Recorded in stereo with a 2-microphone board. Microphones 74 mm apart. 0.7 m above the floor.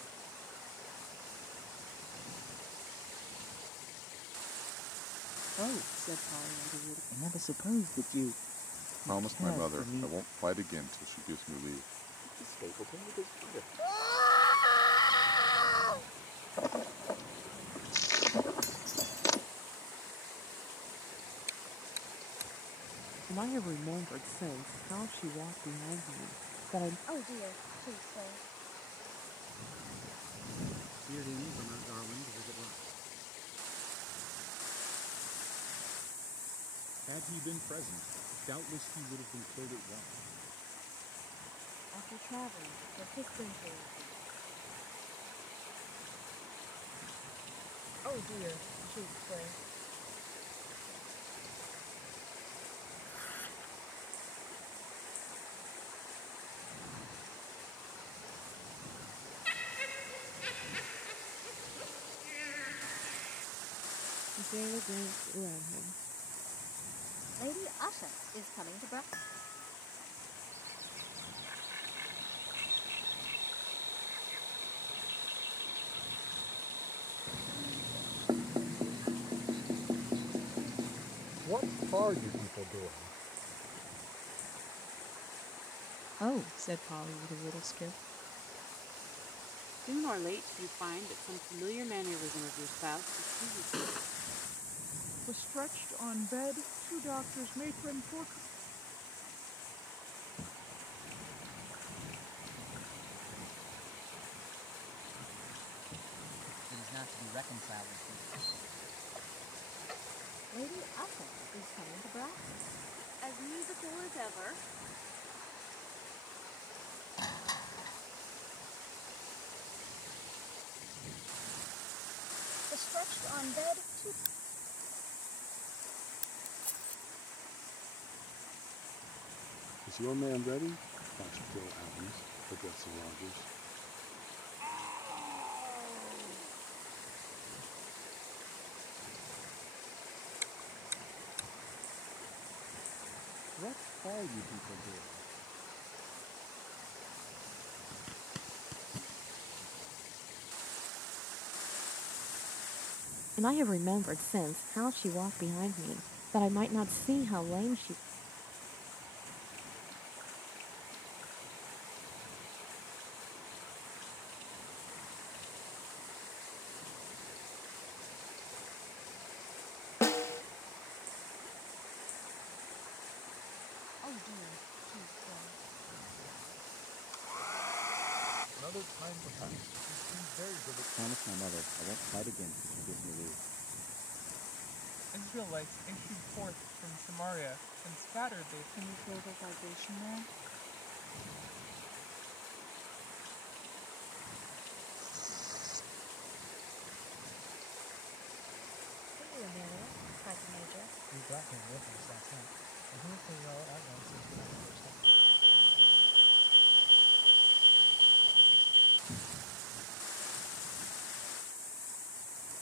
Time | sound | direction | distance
5.6 | a woman speaking | 65° left (ahead or behind) | ?
7.1 | a man speaking | 45° left (ahead or behind) | ?
9.1 | a man speaking | 50° right (ahead or behind) | ?
12.2 | a man speaking | 40° left (ahead or behind) | ?
13.8 | a scream | 75° left (ahead or behind) | ?
16.6 | a splash | 50° left (ahead or behind) | ?
18.6 | dishes clattering | 50° right (ahead or behind) | ?
21.5 | chewing | 40° right (ahead or behind) | ?
23.3 | a woman speaking | 30° left (ahead or behind) | ?
27.1 | a woman speaking | 45° left (ahead or behind) | ?
31.0 | a man speaking | 5° right (ahead or behind) | ?
37.1 | a man speaking | 85° right | ?
41.9 | a woman speaking | 30° left (ahead or behind) | ?
48.0 | a woman speaking | 15° right (ahead or behind) | ?
53.0 | tearing paper | 25° left (ahead or behind) | ?
59.5 | laughter | 15° left (ahead or behind) | ?
64.4 | a woman speaking | 5° right (ahead or behind) | ?
67.4 | a woman speaking | 50° left (ahead or behind) | ?
69.1 | a chime | 40° left (ahead or behind) | ?
70.5 | a bird | 40° right (ahead or behind) | ?
77.3 | knocking | 85° right | ?
81.5 | a man speaking | 60° right (ahead or behind) | ?
86.2 | a woman speaking | 5° left (ahead or behind) | ?
89.9 | a woman speaking | 30° right (ahead or behind) | ?
93.7 | a gunshot | centre (ahead or behind) | ?
95.3 | a woman speaking | 25° right (ahead or behind) | ?
100.4 | a thud | 65° left (ahead or behind) | ?
106.7 | a man speaking | 70° right (ahead or behind) | ?
108.3 | a squeak | centre (ahead or behind) | ?
110.5 | a woman speaking | 45° left (ahead or behind) | ?
113.2 | a woman speaking | 15° left (ahead or behind) | ?
117.2 | crushing | 65° left (ahead or behind) | ?
122.7 | a woman speaking | 70° right (ahead or behind) | ?
124.2 | a crack | 60° right (ahead or behind) | ?
126.6 | keys jangling | 20° left (ahead or behind) | ?
129.9 | a man speaking | 55° left (ahead or behind) | ?
134.6 | a scream | 40° right (ahead or behind) | ?
140.4 | chewing | 40° right (ahead or behind) | ?
143.6 | a man speaking | 30° left (ahead or behind) | ?
147.9 | a zipper | 5° right (ahead or behind) | ?
153.4 | a woman speaking | 25° right (ahead or behind) | ?
170.0 | a snare drum | 35° left (ahead or behind) | ?
174.0 | a woman speaking | 75° left (ahead or behind) | ?
177.1 | a hair dryer | 40° left (ahead or behind) | ?
178.6 | a man speaking | 50° right (ahead or behind) | ?
181.0 | a man speaking | 25° left (ahead or behind) | ?
185.0 | a woman speaking | 30° left (ahead or behind) | ?
188.7 | a woman speaking | 45° left (ahead or behind) | ?
194.9 | tearing paper | 65° right (ahead or behind) | ?
199.2 | a woman speaking | 30° right (ahead or behind) | ?
201.1 | a man speaking | 70° left (ahead or behind) | ?
205.0 | a fire alarm | 45° right (ahead or behind) | ?
209.1 | a cupboard door | 25° right (ahead or behind) | ?